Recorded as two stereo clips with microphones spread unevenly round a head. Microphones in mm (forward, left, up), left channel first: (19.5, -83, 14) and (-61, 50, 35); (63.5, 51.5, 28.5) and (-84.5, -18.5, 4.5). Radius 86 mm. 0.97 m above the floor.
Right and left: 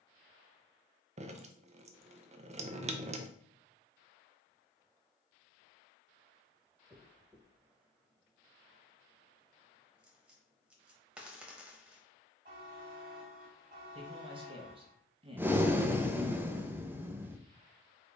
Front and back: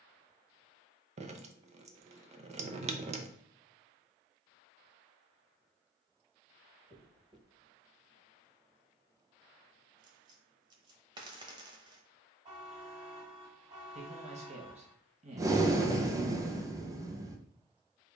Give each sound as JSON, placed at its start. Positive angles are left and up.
{"t": 1.2, "sound": "dripping", "azimuth_deg": 170, "distance_m": 0.6}
{"t": 6.9, "sound": "a dropped coin", "azimuth_deg": 165, "distance_m": 0.8}
{"t": 12.4, "sound": "a buzzer", "azimuth_deg": 145, "distance_m": 1.6}
{"t": 13.9, "sound": "a man speaking", "azimuth_deg": 175, "distance_m": 1.0}
{"t": 15.4, "sound": "breathing", "azimuth_deg": -160, "distance_m": 0.7}